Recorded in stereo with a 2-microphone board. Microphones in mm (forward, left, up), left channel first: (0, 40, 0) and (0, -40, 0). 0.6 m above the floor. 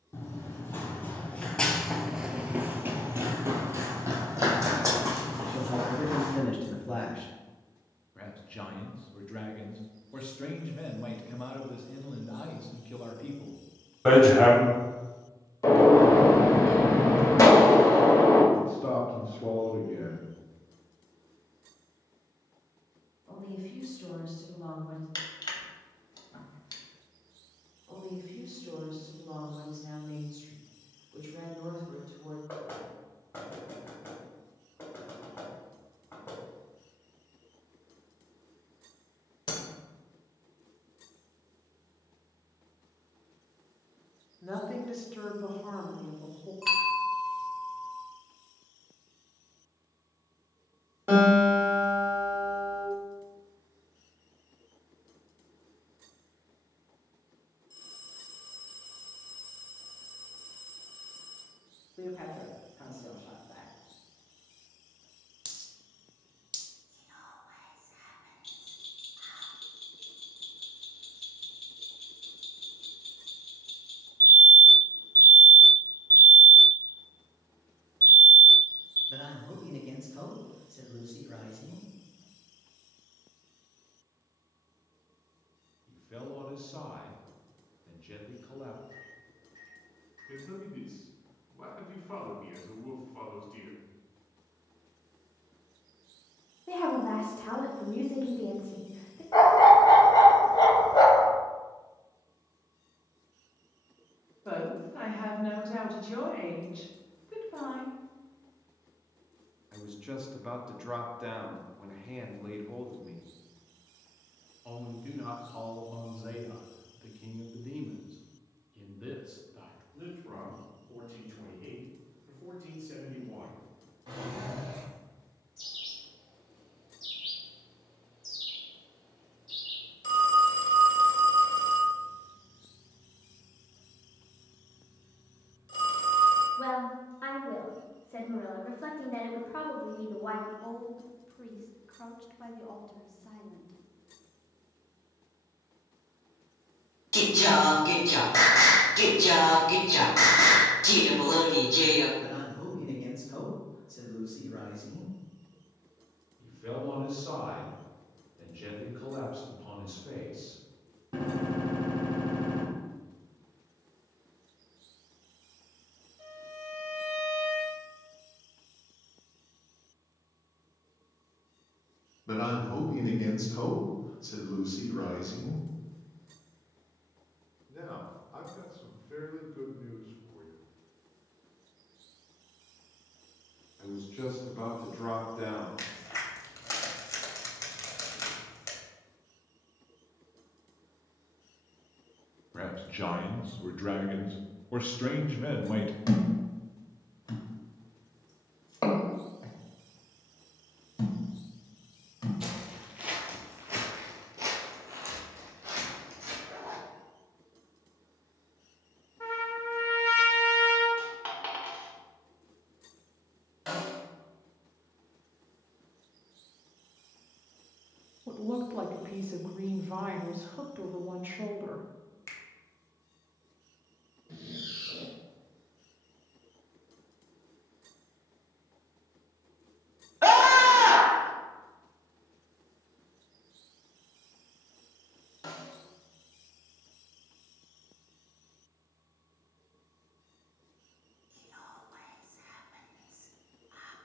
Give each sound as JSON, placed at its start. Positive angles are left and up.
{"t": 0.1, "sound": "running footsteps", "side_deg": 30, "distance_m": 1.2}
{"t": 5.4, "sound": "a man speaking", "side_deg": 15, "distance_m": 0.7}
{"t": 8.2, "sound": "a man speaking", "side_deg": 15, "distance_m": 0.6}
{"t": 14.1, "sound": "hammering", "side_deg": 0, "distance_m": 1.5}
{"t": 15.6, "sound": "a gunshot", "side_deg": 45, "distance_m": 0.9}
{"t": 18.5, "sound": "a man speaking", "side_deg": 25, "distance_m": 0.7}
{"t": 23.3, "sound": "a woman speaking", "side_deg": 20, "distance_m": 1.2}
{"t": 25.1, "sound": "crushing", "side_deg": 60, "distance_m": 0.8}
{"t": 27.9, "sound": "a woman speaking", "side_deg": -55, "distance_m": 1.9}
{"t": 32.5, "sound": "knocking", "side_deg": 25, "distance_m": 1.4}
{"t": 39.5, "sound": "breaking glass", "side_deg": 75, "distance_m": 0.7}
{"t": 44.4, "sound": "a woman speaking", "side_deg": 0, "distance_m": 0.8}
{"t": 46.6, "sound": "a bell", "side_deg": 0, "distance_m": 0.7}
{"t": 51.1, "sound": "a guitar", "side_deg": -30, "distance_m": 2.0}
{"t": 57.7, "sound": "a bell", "side_deg": -75, "distance_m": 0.8}
{"t": 62.0, "sound": "a man speaking", "side_deg": 35, "distance_m": 1.2}
{"t": 65.5, "sound": "a dropped coin", "side_deg": -65, "distance_m": 0.5}
{"t": 66.9, "sound": "whispering", "side_deg": -30, "distance_m": 1.8}
{"t": 68.4, "sound": "a bell", "side_deg": 5, "distance_m": 0.7}
{"t": 74.2, "sound": "a fire alarm", "side_deg": -45, "distance_m": 2.0}
{"t": 79.1, "sound": "a man speaking", "side_deg": -5, "distance_m": 1.1}
{"t": 85.9, "sound": "a man speaking", "side_deg": 10, "distance_m": 1.0}
{"t": 88.9, "sound": "a microwave", "side_deg": -70, "distance_m": 2.0}
{"t": 90.3, "sound": "a man speaking", "side_deg": 10, "distance_m": 1.7}
{"t": 96.7, "sound": "a woman speaking", "side_deg": 25, "distance_m": 0.9}
{"t": 99.3, "sound": "a dog barking", "side_deg": 70, "distance_m": 1.3}
{"t": 104.5, "sound": "a woman speaking", "side_deg": 15, "distance_m": 1.5}
{"t": 109.7, "sound": "a man speaking", "side_deg": -5, "distance_m": 0.7}
{"t": 114.7, "sound": "a man speaking", "side_deg": -10, "distance_m": 0.8}
{"t": 119.9, "sound": "a man speaking", "side_deg": -35, "distance_m": 1.7}
{"t": 124.1, "sound": "a drawer", "side_deg": -75, "distance_m": 1.8}
{"t": 125.6, "sound": "a bird", "side_deg": 5, "distance_m": 2.0}
{"t": 130.0, "sound": "a phone ringing", "side_deg": 70, "distance_m": 0.9}
{"t": 136.6, "sound": "a woman speaking", "side_deg": 25, "distance_m": 1.1}
{"t": 140.5, "sound": "a woman speaking", "side_deg": 5, "distance_m": 0.7}
{"t": 147.1, "sound": "singing", "side_deg": 45, "distance_m": 1.0}
{"t": 152.2, "sound": "a man speaking", "side_deg": 40, "distance_m": 1.1}
{"t": 156.4, "sound": "a man speaking", "side_deg": -30, "distance_m": 2.0}
{"t": 161.1, "sound": "a gunshot", "side_deg": -80, "distance_m": 2.0}
{"t": 166.2, "sound": "a violin", "side_deg": -20, "distance_m": 2.0}
{"t": 172.3, "sound": "a man speaking", "side_deg": 50, "distance_m": 1.1}
{"t": 177.7, "sound": "a man speaking", "side_deg": -5, "distance_m": 1.6}
{"t": 183.8, "sound": "a man speaking", "side_deg": 30, "distance_m": 1.4}
{"t": 185.8, "sound": "a crack", "side_deg": 45, "distance_m": 0.9}
{"t": 192.5, "sound": "a man speaking", "side_deg": 20, "distance_m": 0.6}
{"t": 196.1, "sound": "a thud", "side_deg": 55, "distance_m": 0.9}
{"t": 202.4, "sound": "footsteps", "side_deg": -10, "distance_m": 1.1}
{"t": 206.5, "sound": "a zipper", "side_deg": -25, "distance_m": 0.6}
{"t": 209.2, "sound": "a trumpet", "side_deg": 30, "distance_m": 1.5}
{"t": 211.0, "sound": "a dropped coin", "side_deg": -25, "distance_m": 0.9}
{"t": 213.7, "sound": "a snare drum", "side_deg": -10, "distance_m": 1.6}
{"t": 218.3, "sound": "a woman speaking", "side_deg": -25, "distance_m": 0.6}
{"t": 222.3, "sound": "a finger snap", "side_deg": 35, "distance_m": 0.8}
{"t": 224.3, "sound": "a squeak", "side_deg": -45, "distance_m": 1.5}
{"t": 230.2, "sound": "a scream", "side_deg": -30, "distance_m": 0.6}
{"t": 235.4, "sound": "a snare drum", "side_deg": 50, "distance_m": 0.6}
{"t": 241.3, "sound": "whispering", "side_deg": -25, "distance_m": 0.6}